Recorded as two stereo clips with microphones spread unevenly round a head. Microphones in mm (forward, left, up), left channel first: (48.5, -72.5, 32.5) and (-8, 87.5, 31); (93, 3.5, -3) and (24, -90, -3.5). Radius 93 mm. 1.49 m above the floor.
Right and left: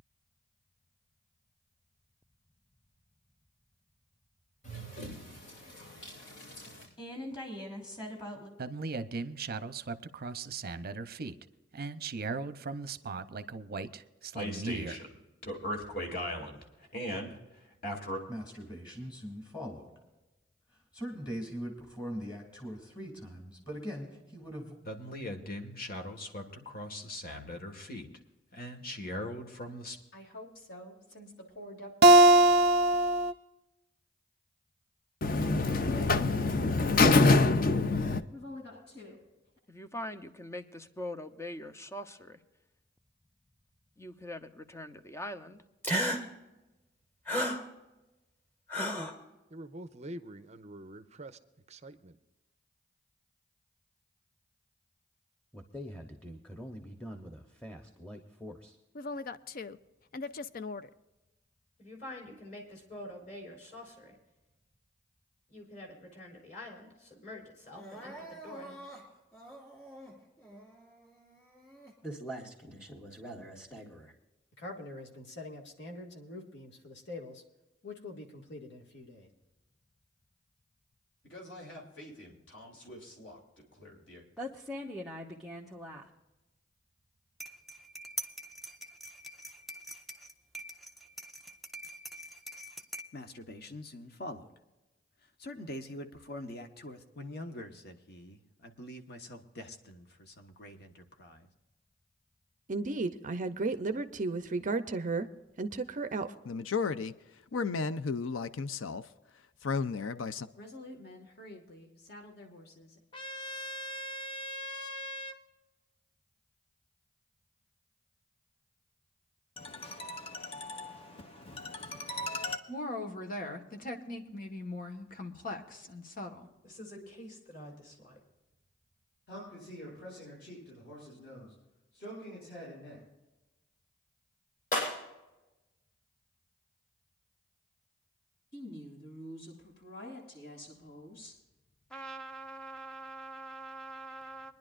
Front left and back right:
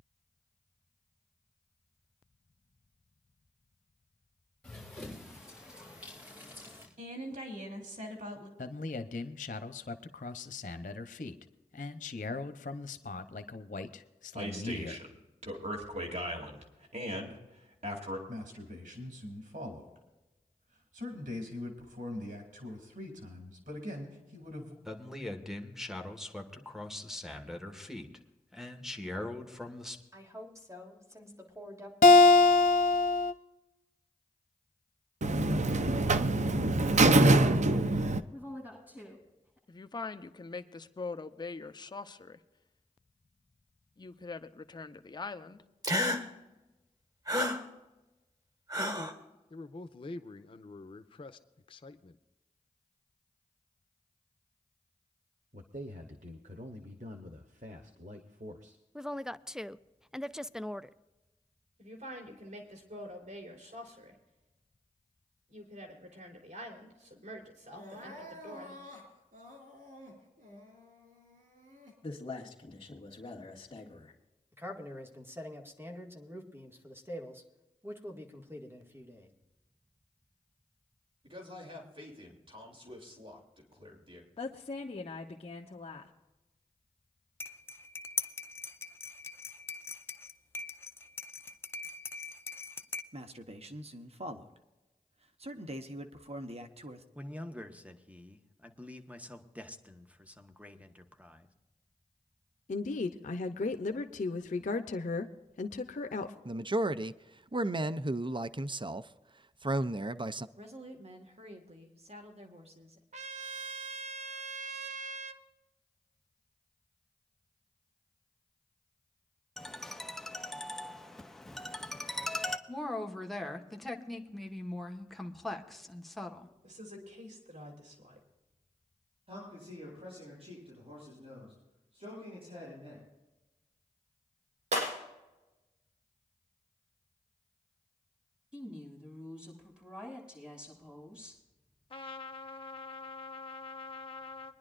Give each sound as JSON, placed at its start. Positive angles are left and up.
{"t": 4.6, "sound": "running footsteps", "azimuth_deg": -35, "distance_m": 6.5}
{"t": 7.0, "sound": "a woman speaking", "azimuth_deg": -135, "distance_m": 2.5}
{"t": 8.6, "sound": "a man speaking", "azimuth_deg": 80, "distance_m": 0.7}
{"t": 14.3, "sound": "a man speaking", "azimuth_deg": -105, "distance_m": 3.0}
{"t": 18.3, "sound": "a man speaking", "azimuth_deg": -135, "distance_m": 2.5}
{"t": 24.9, "sound": "a man speaking", "azimuth_deg": -40, "distance_m": 1.8}
{"t": 30.1, "sound": "a woman speaking", "azimuth_deg": -65, "distance_m": 3.5}
{"t": 32.0, "sound": "a guitar", "azimuth_deg": 85, "distance_m": 0.7}
{"t": 35.2, "sound": "a buzzer", "azimuth_deg": -115, "distance_m": 0.5}
{"t": 38.3, "sound": "a woman speaking", "azimuth_deg": -50, "distance_m": 8.5}
{"t": 39.7, "sound": "a woman speaking", "azimuth_deg": 5, "distance_m": 0.9}
{"t": 45.8, "sound": "a gasp", "azimuth_deg": -140, "distance_m": 1.3}
{"t": 49.5, "sound": "a man speaking", "azimuth_deg": 75, "distance_m": 0.6}
{"t": 55.5, "sound": "a man speaking", "azimuth_deg": -155, "distance_m": 0.8}
{"t": 59.0, "sound": "a woman speaking", "azimuth_deg": -40, "distance_m": 0.5}
{"t": 61.8, "sound": "a woman speaking", "azimuth_deg": -120, "distance_m": 3.5}
{"t": 67.8, "sound": "crying", "azimuth_deg": -145, "distance_m": 3.0}
{"t": 72.0, "sound": "a man speaking", "azimuth_deg": 10, "distance_m": 1.9}
{"t": 74.5, "sound": "a man speaking", "azimuth_deg": -55, "distance_m": 2.0}
{"t": 81.2, "sound": "a man speaking", "azimuth_deg": -90, "distance_m": 3.0}
{"t": 84.4, "sound": "a woman speaking", "azimuth_deg": 20, "distance_m": 1.1}
{"t": 87.4, "sound": "cutlery clinking", "azimuth_deg": 20, "distance_m": 0.6}
{"t": 93.1, "sound": "a man speaking", "azimuth_deg": -100, "distance_m": 1.1}
{"t": 97.2, "sound": "a man speaking", "azimuth_deg": -50, "distance_m": 1.3}
{"t": 102.7, "sound": "a woman speaking", "azimuth_deg": 70, "distance_m": 0.6}
{"t": 106.5, "sound": "a man speaking", "azimuth_deg": -80, "distance_m": 0.5}
{"t": 110.6, "sound": "a woman speaking", "azimuth_deg": -100, "distance_m": 1.8}
{"t": 113.1, "sound": "a trumpet", "azimuth_deg": -135, "distance_m": 0.7}
{"t": 119.6, "sound": "a ringtone", "azimuth_deg": -30, "distance_m": 0.9}
{"t": 122.7, "sound": "a woman speaking", "azimuth_deg": -35, "distance_m": 1.6}
{"t": 126.6, "sound": "a woman speaking", "azimuth_deg": -115, "distance_m": 3.0}
{"t": 129.3, "sound": "a man speaking", "azimuth_deg": -95, "distance_m": 7.0}
{"t": 134.7, "sound": "breaking glass", "azimuth_deg": -120, "distance_m": 5.5}
{"t": 138.5, "sound": "a woman speaking", "azimuth_deg": -45, "distance_m": 7.0}
{"t": 141.9, "sound": "a trumpet", "azimuth_deg": 15, "distance_m": 1.1}